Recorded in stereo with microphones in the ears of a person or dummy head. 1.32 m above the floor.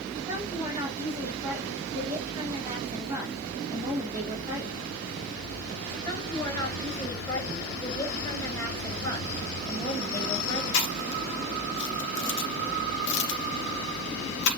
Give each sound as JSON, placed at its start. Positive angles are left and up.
{"t": 0.3, "sound": "a woman speaking", "side_deg": -15, "distance_m": 3.5}
{"t": 6.0, "sound": "a woman speaking", "side_deg": 15, "distance_m": 6.5}
{"t": 10.7, "sound": "chewing", "side_deg": 60, "distance_m": 1.6}